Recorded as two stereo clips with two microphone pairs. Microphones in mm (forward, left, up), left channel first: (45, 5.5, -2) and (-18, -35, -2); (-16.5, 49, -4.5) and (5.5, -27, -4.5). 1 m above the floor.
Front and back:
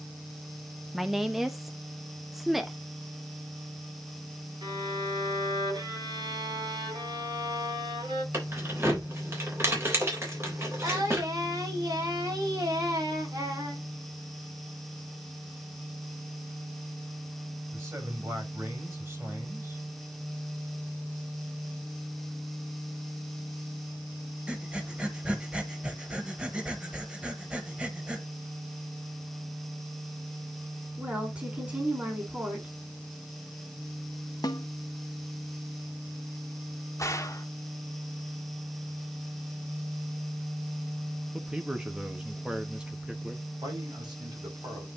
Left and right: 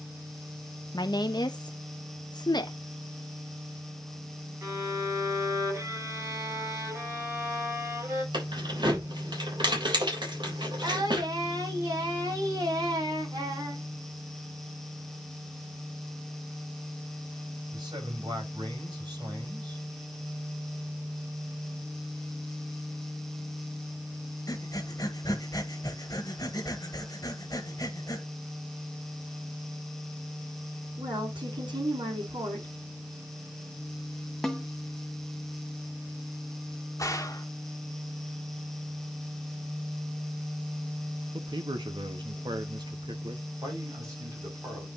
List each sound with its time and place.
0.9 s a woman speaking: 125° left, 0.8 m
4.6 s a violin: 130° right, 7 m
8.3 s keys jangling: 95° right, 3.5 m
10.8 s singing: 110° right, 4.5 m
17.7 s a man speaking: 95° right, 6 m
24.5 s breathing: 140° left, 1.5 m
31.0 s a woman speaking: 80° right, 4 m
34.4 s a snare drum: 20° left, 1.2 m
37.0 s a gunshot: 70° left, 1.4 m
41.3 s a man speaking: 70° right, 1.2 m
43.6 s a man speaking: 125° right, 6 m